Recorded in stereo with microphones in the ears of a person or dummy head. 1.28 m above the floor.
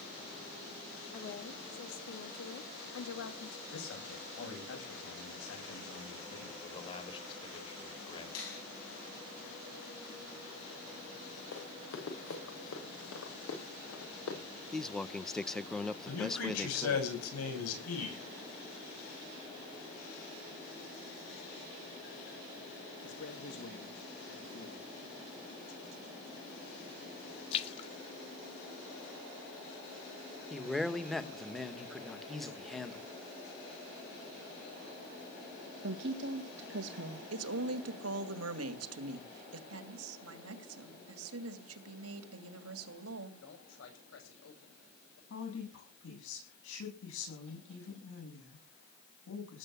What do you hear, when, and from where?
1.1 s a woman speaking: 45° left (ahead or behind), 2 m; by 3.6 s 85° left, 2.5 m
3.7 s a man speaking: 65° left (ahead or behind), 8.5 m
6.6 s a man speaking: 35° left (ahead or behind), 5 m
8.3 s a finger snap: 80° left, 10 m
11.5 s running footsteps: 75° left (ahead or behind), 6 m; by 14.4 s 80° left, 9 m
14.7 s a man speaking: 5° left (ahead or behind), 0.6 m
16.1 s a man speaking: 90° left, 9 m
23.0 s a man speaking: 50° left (ahead or behind), 2.5 m
27.5 s a splash: 40° left (ahead or behind), 1.5 m
30.5 s a man speaking: centre (ahead or behind), 1.4 m
35.8 s a woman speaking: 60° right (ahead or behind), 1.7 m
37.3 s a woman speaking: 85° right, 2 m
39.7 s a woman speaking: 75° right (ahead or behind), 2.5 m
43.4 s a man speaking: 85° left, 8 m
45.3 s a woman speaking: 70° left (ahead or behind), 9 m